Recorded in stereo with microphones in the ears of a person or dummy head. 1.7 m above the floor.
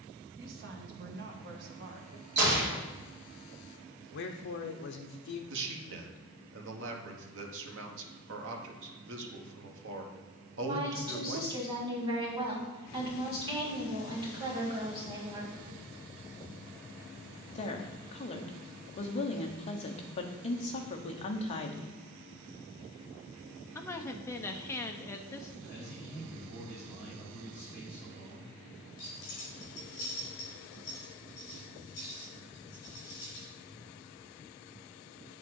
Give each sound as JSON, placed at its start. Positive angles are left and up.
{"t": 0.4, "sound": "a woman speaking", "side_deg": -65, "distance_m": 1.3}
{"t": 2.4, "sound": "a gunshot", "side_deg": -70, "distance_m": 1.8}
{"t": 4.1, "sound": "a man speaking", "side_deg": 60, "distance_m": 0.9}
{"t": 5.5, "sound": "a man speaking", "side_deg": -70, "distance_m": 1.3}
{"t": 10.6, "sound": "a woman speaking", "side_deg": -30, "distance_m": 1.8}
{"t": 17.6, "sound": "a woman speaking", "side_deg": 35, "distance_m": 0.9}
{"t": 23.8, "sound": "a woman speaking", "side_deg": 10, "distance_m": 0.5}
{"t": 25.6, "sound": "a man speaking", "side_deg": 40, "distance_m": 3.5}
{"t": 29.0, "sound": "keys jangling", "side_deg": 50, "distance_m": 3.5}